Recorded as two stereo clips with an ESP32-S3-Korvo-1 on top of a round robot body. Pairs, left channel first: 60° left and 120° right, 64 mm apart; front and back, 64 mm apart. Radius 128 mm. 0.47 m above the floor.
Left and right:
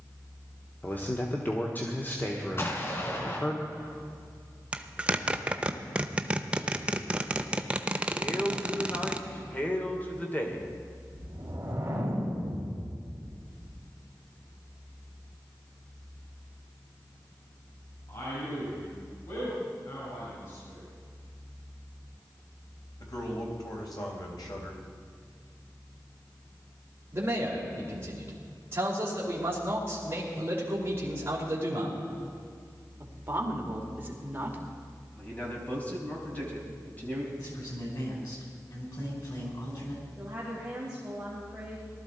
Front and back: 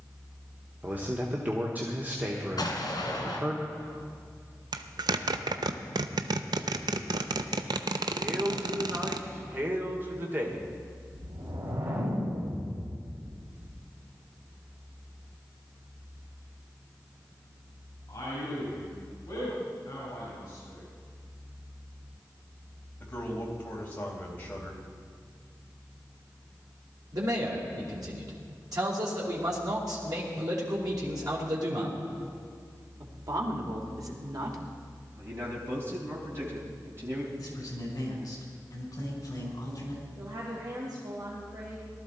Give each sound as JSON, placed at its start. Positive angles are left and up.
{"t": 0.8, "sound": "a man speaking", "azimuth_deg": 120, "distance_m": 1.5}
{"t": 2.6, "sound": "an explosion", "azimuth_deg": 15, "distance_m": 2.5}
{"t": 4.7, "sound": "a zipper", "azimuth_deg": 165, "distance_m": 0.6}
{"t": 8.2, "sound": "a man speaking", "azimuth_deg": 125, "distance_m": 2.5}
{"t": 11.1, "sound": "a whoosh", "azimuth_deg": -175, "distance_m": 3.5}
{"t": 18.1, "sound": "a man speaking", "azimuth_deg": 35, "distance_m": 5.5}
{"t": 23.0, "sound": "a man speaking", "azimuth_deg": 65, "distance_m": 3.5}
{"t": 27.1, "sound": "a man speaking", "azimuth_deg": -175, "distance_m": 3.0}
{"t": 33.0, "sound": "a woman speaking", "azimuth_deg": -175, "distance_m": 2.5}
{"t": 35.2, "sound": "a man speaking", "azimuth_deg": 125, "distance_m": 4.5}
{"t": 37.4, "sound": "a man speaking", "azimuth_deg": 35, "distance_m": 4.5}
{"t": 40.2, "sound": "a woman speaking", "azimuth_deg": 165, "distance_m": 3.0}